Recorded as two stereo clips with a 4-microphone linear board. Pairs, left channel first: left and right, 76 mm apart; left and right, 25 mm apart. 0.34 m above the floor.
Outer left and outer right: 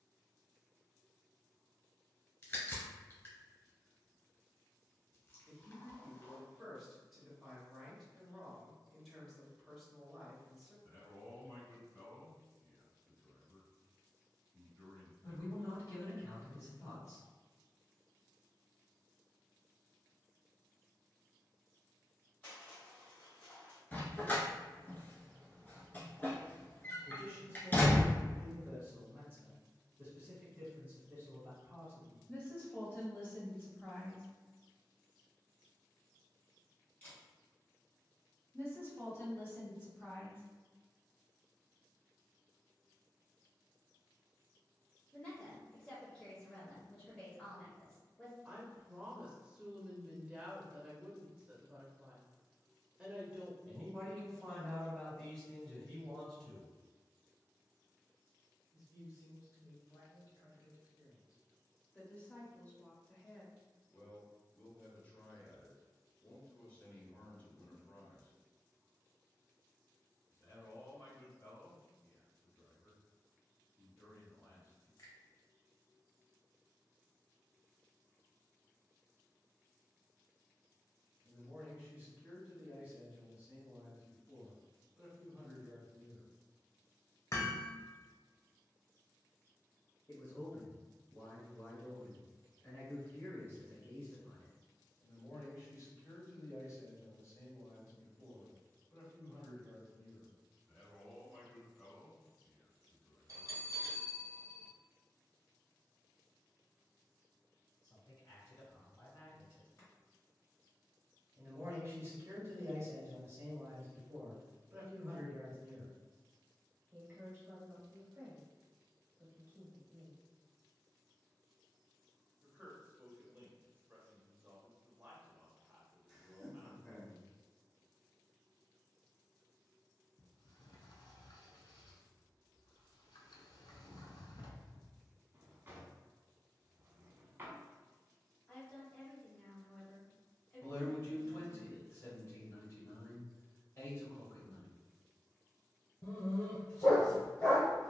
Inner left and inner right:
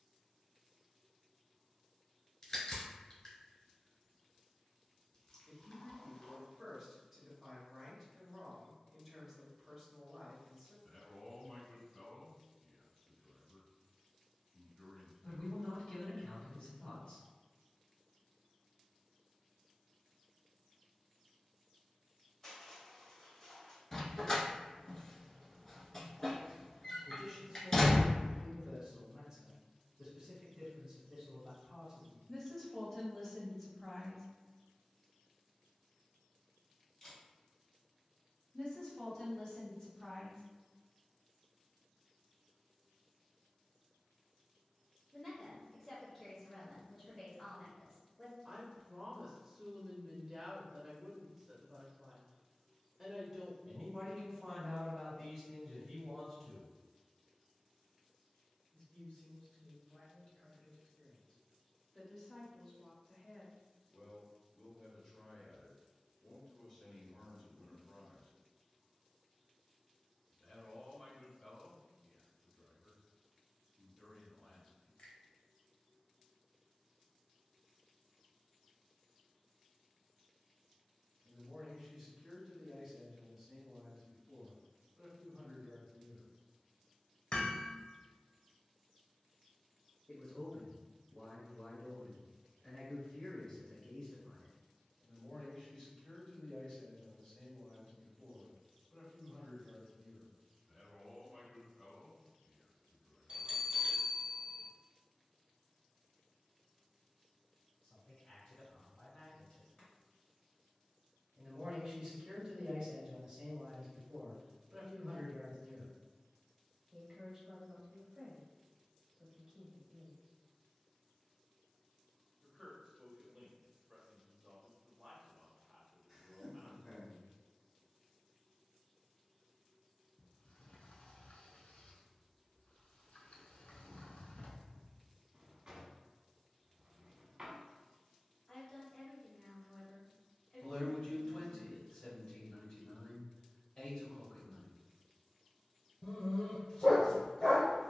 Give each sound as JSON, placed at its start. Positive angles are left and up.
{"t": 2.4, "sound": "a crack", "side_deg": 30, "distance_m": 1.7}
{"t": 5.5, "sound": "a man speaking", "side_deg": 0, "distance_m": 1.4}
{"t": 10.8, "sound": "a man speaking", "side_deg": 45, "distance_m": 1.8}
{"t": 15.2, "sound": "a man speaking", "side_deg": 40, "distance_m": 1.6}
{"t": 22.4, "sound": "crushing", "side_deg": 25, "distance_m": 1.8}
{"t": 23.9, "sound": "a dog barking", "side_deg": 25, "distance_m": 1.0}
{"t": 27.1, "sound": "a man speaking", "side_deg": -20, "distance_m": 1.3}
{"t": 32.3, "sound": "a woman speaking", "side_deg": 20, "distance_m": 1.2}
{"t": 37.0, "sound": "a camera shutter", "side_deg": 25, "distance_m": 1.6}
{"t": 38.5, "sound": "a woman speaking", "side_deg": 35, "distance_m": 1.7}
{"t": 45.1, "sound": "a woman speaking", "side_deg": 10, "distance_m": 1.0}
{"t": 48.5, "sound": "a woman speaking", "side_deg": -15, "distance_m": 0.8}
{"t": 53.6, "sound": "a man speaking", "side_deg": 5, "distance_m": 1.9}
{"t": 58.7, "sound": "a man speaking", "side_deg": 45, "distance_m": 1.9}
{"t": 61.9, "sound": "a woman speaking", "side_deg": 20, "distance_m": 0.8}
{"t": 63.9, "sound": "a man speaking", "side_deg": 20, "distance_m": 0.9}
{"t": 70.3, "sound": "a man speaking", "side_deg": 40, "distance_m": 1.4}
{"t": 75.0, "sound": "a finger snap", "side_deg": 45, "distance_m": 0.9}
{"t": 81.2, "sound": "a man speaking", "side_deg": -15, "distance_m": 1.4}
{"t": 87.3, "sound": "hammering", "side_deg": 40, "distance_m": 0.6}
{"t": 90.1, "sound": "a man speaking", "side_deg": 30, "distance_m": 1.3}
{"t": 95.0, "sound": "a man speaking", "side_deg": 40, "distance_m": 1.7}
{"t": 100.7, "sound": "a man speaking", "side_deg": 15, "distance_m": 1.9}
{"t": 103.3, "sound": "a bell", "side_deg": -40, "distance_m": 1.2}
{"t": 107.8, "sound": "a man speaking", "side_deg": 50, "distance_m": 1.7}
{"t": 109.8, "sound": "chopping", "side_deg": 40, "distance_m": 1.6}
{"t": 111.4, "sound": "a man speaking", "side_deg": -35, "distance_m": 1.6}
{"t": 116.9, "sound": "a woman speaking", "side_deg": -30, "distance_m": 1.5}
{"t": 122.4, "sound": "a man speaking", "side_deg": -25, "distance_m": 1.0}
{"t": 126.1, "sound": "laughter", "side_deg": -5, "distance_m": 1.2}
{"t": 130.2, "sound": "a sliding door", "side_deg": 85, "distance_m": 0.6}
{"t": 135.3, "sound": "a drawer", "side_deg": -25, "distance_m": 0.8}
{"t": 138.5, "sound": "a woman speaking", "side_deg": 35, "distance_m": 1.8}
{"t": 140.6, "sound": "a man speaking", "side_deg": 35, "distance_m": 1.4}
{"t": 146.0, "sound": "a dog barking", "side_deg": 35, "distance_m": 1.6}